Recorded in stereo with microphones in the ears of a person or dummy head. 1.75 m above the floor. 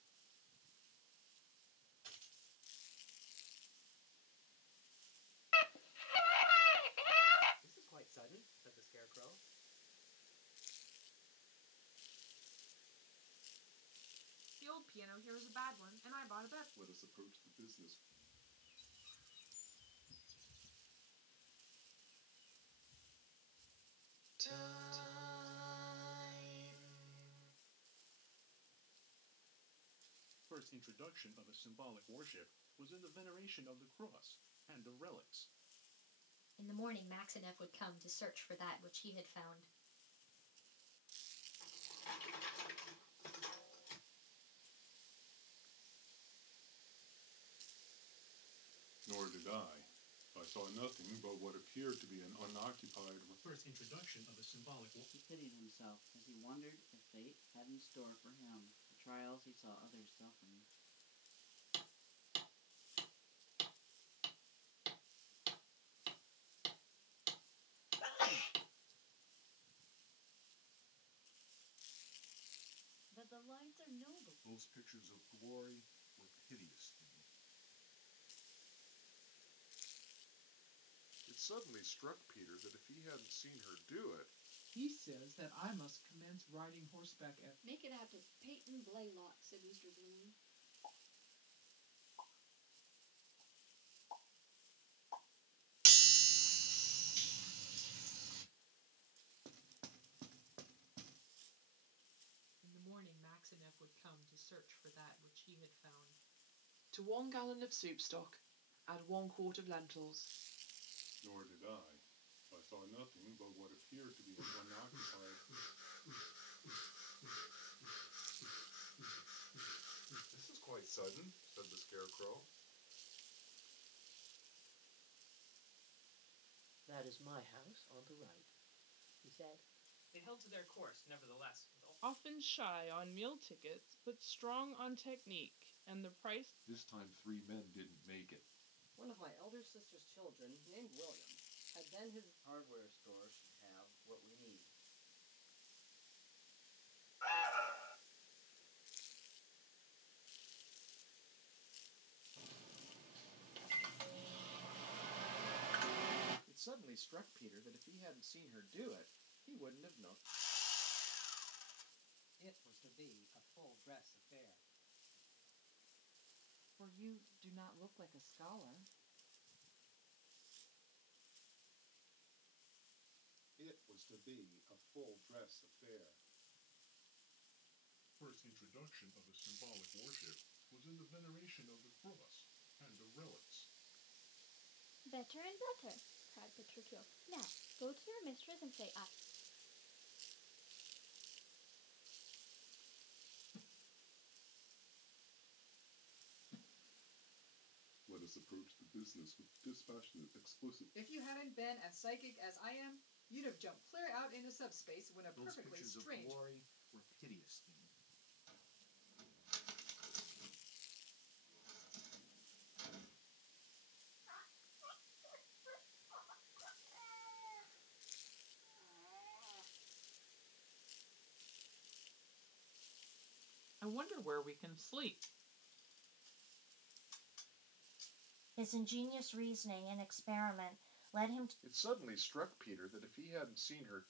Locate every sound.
2.0 s a dropped coin: 40° right (ahead or behind), 2.5 m
5.5 s a scream: 70° left (ahead or behind), 0.8 m
7.6 s a man speaking: 60° left (ahead or behind), 0.9 m
14.6 s a woman speaking: 70° right (ahead or behind), 1.4 m
16.8 s a man speaking: 40° right (ahead or behind), 1.4 m
18.1 s a bird: 75° left (ahead or behind), 0.6 m
24.4 s singing: 55° right (ahead or behind), 0.6 m
30.5 s a man speaking: 20° right (ahead or behind), 1.2 m
36.6 s a woman speaking: 80° left, 1.8 m
41.6 s a drawer: 40° left (ahead or behind), 2.5 m
49.1 s a man speaking: 55° right (ahead or behind), 1.5 m
53.4 s a man speaking: 60° left (ahead or behind), 2.5 m
55.1 s a man speaking: 40° left (ahead or behind), 0.9 m
61.7 s hammering: 65° right (ahead or behind), 1.8 m
68.0 s a sneeze: 75° left (ahead or behind), 1.1 m
73.1 s a woman speaking: centre (ahead or behind), 1.5 m
74.4 s a man speaking: 60° left (ahead or behind), 1.1 m
81.3 s a man speaking: 65° left (ahead or behind), 0.7 m
84.8 s a woman speaking: 30° right (ahead or behind), 1.9 m
87.6 s a woman speaking: 50° right (ahead or behind), 1.8 m
90.8 s a pop: 85° left, 1.3 m
95.8 s a chime: 80° right, 1.7 m
99.5 s knocking: 55° right (ahead or behind), 0.9 m
102.6 s a woman speaking: 75° right (ahead or behind), 1.9 m
106.9 s a woman speaking: 60° right (ahead or behind), 1.1 m
111.2 s a man speaking: 50° right (ahead or behind), 1.7 m
114.4 s breathing: 70° left (ahead or behind), 2 m
120.3 s a man speaking: 85° left, 2 m
126.9 s a woman speaking: 40° right (ahead or behind), 1.0 m
130.1 s a man speaking: 85° left, 2 m
132.0 s a woman speaking: 35° right (ahead or behind), 0.5 m
136.7 s a man speaking: 60° left (ahead or behind), 1.3 m
139.0 s a man speaking: 35° right (ahead or behind), 1.2 m
142.4 s a man speaking: 80° right, 1.7 m
147.2 s an alarm: 15° left (ahead or behind), 0.7 m
152.4 s a microwave: 40° right (ahead or behind), 1.3 m
156.5 s a man speaking: 25° right (ahead or behind), 1.0 m
160.2 s sawing: 80° left, 0.7 m
162.4 s a man speaking: 25° left (ahead or behind), 1.7 m
166.8 s a woman speaking: 55° right (ahead or behind), 0.6 m
173.6 s a man speaking: 45° right (ahead or behind), 1.6 m
178.2 s a man speaking: 40° left (ahead or behind), 1.7 m
185.1 s a woman speaking: 25° left (ahead or behind), 0.7 m
193.5 s a whoosh: 55° left (ahead or behind), 1.1 m
198.1 s a man speaking: 50° left (ahead or behind), 1.4 m
200.9 s a woman speaking: 75° left (ahead or behind), 1.9 m
205.4 s a man speaking: 65° left (ahead or behind), 1.6 m
208.5 s a cupboard door: 70° right (ahead or behind), 1.8 m
214.3 s a squeak: 55° left (ahead or behind), 2.5 m
216.8 s a cat meowing: 30° right (ahead or behind), 2 m
223.8 s a woman speaking: 10° right (ahead or behind), 0.9 m
225.2 s a camera shutter: 70° left (ahead or behind), 2.5 m
228.6 s a woman speaking: 30° right (ahead or behind), 0.6 m
231.6 s a man speaking: 10° right (ahead or behind), 1.2 m